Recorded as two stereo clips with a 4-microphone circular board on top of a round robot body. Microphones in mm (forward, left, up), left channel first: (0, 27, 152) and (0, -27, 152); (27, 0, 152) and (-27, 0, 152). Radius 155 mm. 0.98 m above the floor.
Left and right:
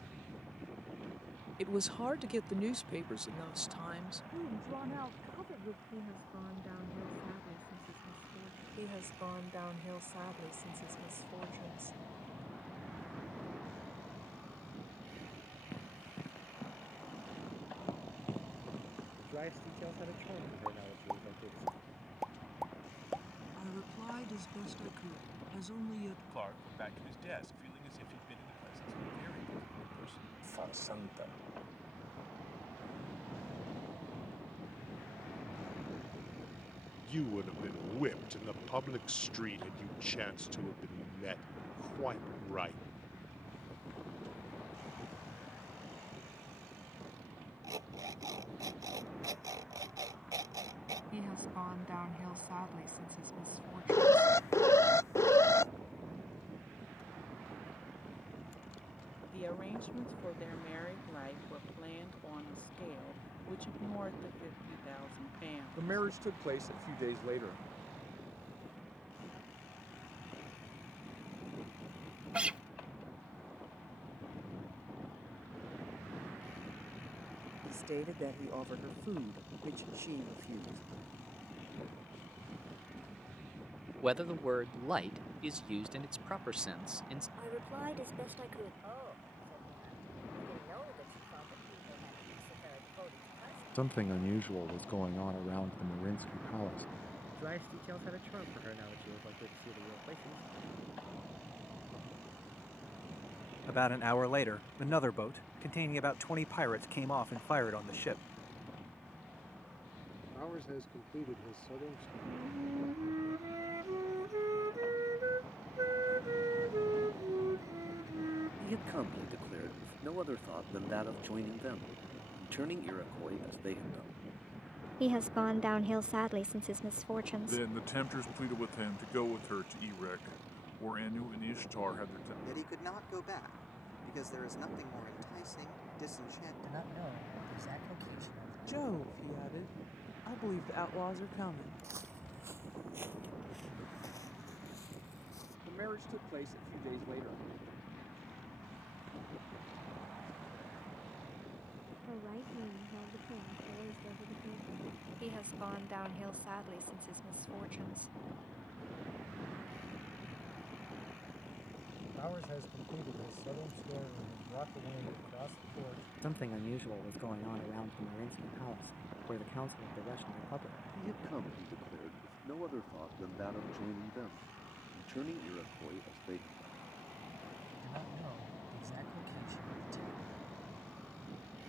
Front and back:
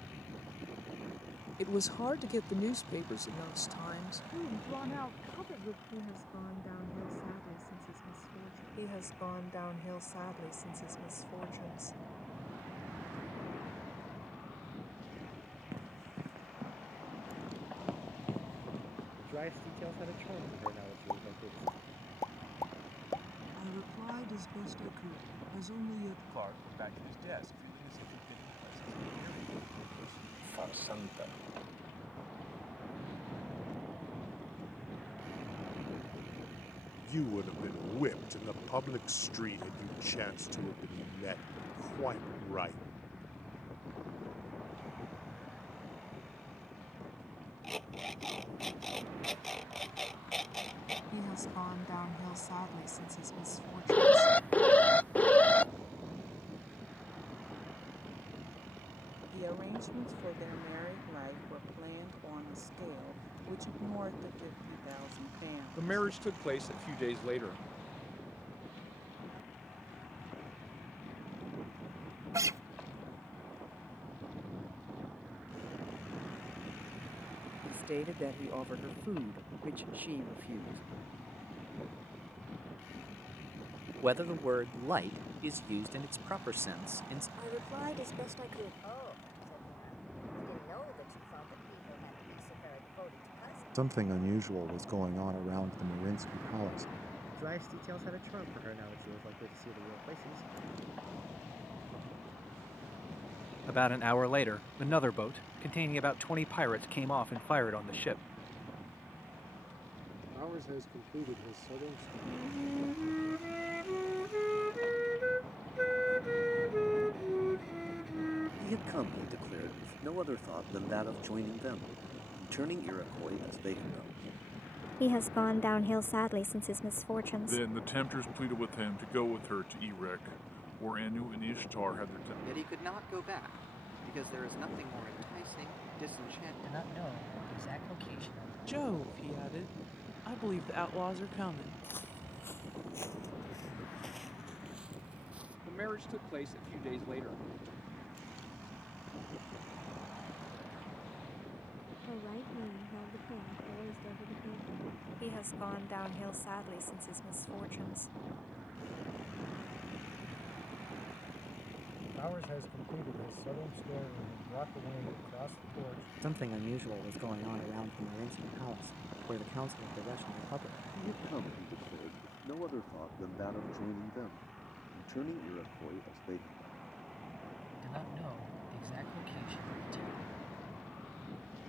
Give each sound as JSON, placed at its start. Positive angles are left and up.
{"t": 1.6, "sound": "a woman speaking", "azimuth_deg": -10}
{"t": 4.3, "sound": "a woman speaking", "azimuth_deg": -70}
{"t": 5.9, "sound": "a woman speaking", "azimuth_deg": -25}
{"t": 8.8, "sound": "a woman speaking", "azimuth_deg": -40}
{"t": 15.7, "sound": "running footsteps", "azimuth_deg": 145}
{"t": 19.2, "sound": "a man speaking", "azimuth_deg": -130}
{"t": 20.6, "sound": "a pop", "azimuth_deg": -5}
{"t": 23.6, "sound": "a woman speaking", "azimuth_deg": 180}
{"t": 26.3, "sound": "a man speaking", "azimuth_deg": 175}
{"t": 30.4, "sound": "a man speaking", "azimuth_deg": -125}
{"t": 37.1, "sound": "a man speaking", "azimuth_deg": 20}
{"t": 47.6, "sound": "an alarm clock", "azimuth_deg": -85}
{"t": 51.1, "sound": "a woman speaking", "azimuth_deg": -25}
{"t": 53.9, "sound": "an alarm", "azimuth_deg": 60}
{"t": 59.3, "sound": "a woman speaking", "azimuth_deg": 155}
{"t": 65.8, "sound": "a man speaking", "azimuth_deg": -90}
{"t": 72.3, "sound": "a guitar", "azimuth_deg": -160}
{"t": 77.6, "sound": "a woman speaking", "azimuth_deg": -125}
{"t": 84.0, "sound": "a man speaking", "azimuth_deg": -160}
{"t": 87.4, "sound": "a woman speaking", "azimuth_deg": -145}
{"t": 88.8, "sound": "a woman speaking", "azimuth_deg": -35}
{"t": 93.8, "sound": "a man speaking", "azimuth_deg": 150}
{"t": 97.3, "sound": "a man speaking", "azimuth_deg": -145}
{"t": 103.7, "sound": "a man speaking", "azimuth_deg": 55}
{"t": 110.3, "sound": "a man speaking", "azimuth_deg": 160}
{"t": 112.2, "sound": "a flute", "azimuth_deg": -100}
{"t": 118.6, "sound": "a man speaking", "azimuth_deg": -140}
{"t": 125.0, "sound": "a woman speaking", "azimuth_deg": -25}
{"t": 127.5, "sound": "a man speaking", "azimuth_deg": 50}
{"t": 132.4, "sound": "a man speaking", "azimuth_deg": 115}
{"t": 136.6, "sound": "a man speaking", "azimuth_deg": -75}
{"t": 138.7, "sound": "a woman speaking", "azimuth_deg": 80}
{"t": 141.8, "sound": "footsteps", "azimuth_deg": -55}
{"t": 145.7, "sound": "a man speaking", "azimuth_deg": -105}
{"t": 152.1, "sound": "a woman speaking", "azimuth_deg": -45}
{"t": 155.2, "sound": "a woman speaking", "azimuth_deg": -35}
{"t": 162.2, "sound": "a man speaking", "azimuth_deg": 50}
{"t": 166.2, "sound": "a man speaking", "azimuth_deg": 140}
{"t": 170.9, "sound": "a man speaking", "azimuth_deg": -5}
{"t": 177.8, "sound": "a man speaking", "azimuth_deg": -115}